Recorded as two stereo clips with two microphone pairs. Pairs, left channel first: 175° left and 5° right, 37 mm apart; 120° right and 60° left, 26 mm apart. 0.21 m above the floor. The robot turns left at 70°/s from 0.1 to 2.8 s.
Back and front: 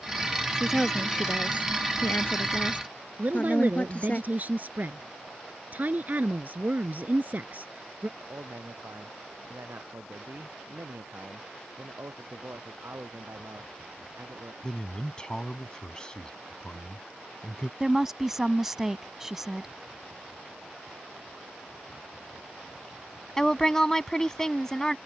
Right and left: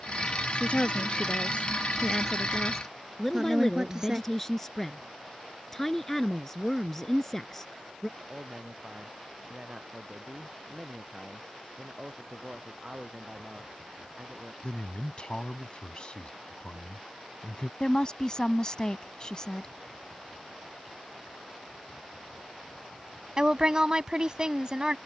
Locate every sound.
0.5 s a woman speaking: 75° right; by 4.2 s 130° left
3.2 s a woman speaking: 40° right
8.2 s a man speaking: 5° left
14.6 s a man speaking: 125° right
17.8 s a woman speaking: 80° right
23.4 s a woman speaking: 105° left